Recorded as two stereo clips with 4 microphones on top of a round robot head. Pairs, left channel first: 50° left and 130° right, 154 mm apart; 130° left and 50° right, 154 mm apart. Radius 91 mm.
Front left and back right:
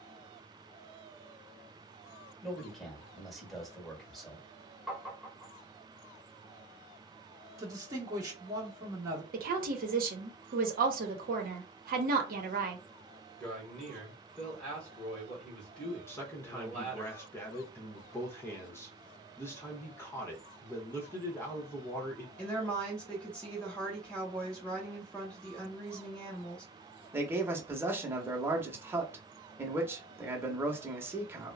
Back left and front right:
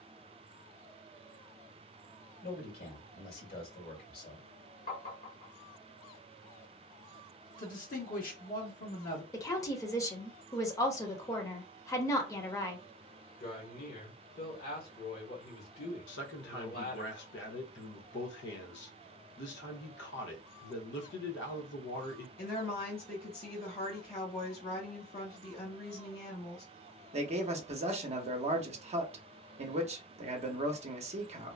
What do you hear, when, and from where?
2.4 s a man speaking: 135° left, 1.5 m
4.9 s tapping: 140° left, 1.2 m
7.6 s a man speaking: 160° left, 1.3 m
9.3 s a woman speaking: 160° right, 0.8 m
13.4 s a man speaking: 130° left, 1.2 m
16.1 s a man speaking: 125° left, 0.9 m
22.4 s a woman speaking: 130° left, 1.9 m
27.1 s a man speaking: 60° right, 0.8 m